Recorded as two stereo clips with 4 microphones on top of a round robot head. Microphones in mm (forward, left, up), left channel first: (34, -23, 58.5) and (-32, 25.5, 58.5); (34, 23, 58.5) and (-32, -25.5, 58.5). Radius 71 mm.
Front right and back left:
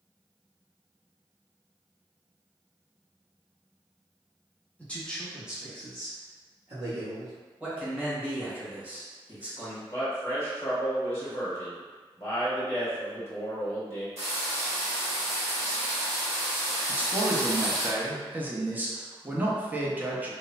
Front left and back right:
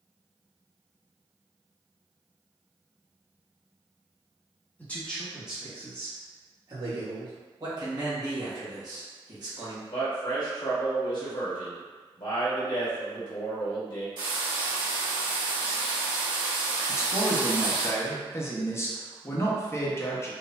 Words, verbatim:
The two children's faces. Have they get old? What can men be after this? He exclaimed. But fresh trouble was averted by the death of the poor old Dick. It's always been that day, as in this, we're not fair judge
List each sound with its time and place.
4.8 s a man speaking: 5° left, 1.0 m; by 7.3 s straight behind, 2 m
7.6 s a man speaking: 145° right, 1.4 m
9.9 s a man speaking: 20° left, 0.9 m
14.2 s frying: 160° right, 1.6 m
16.9 s a man speaking: 80° left, 0.7 m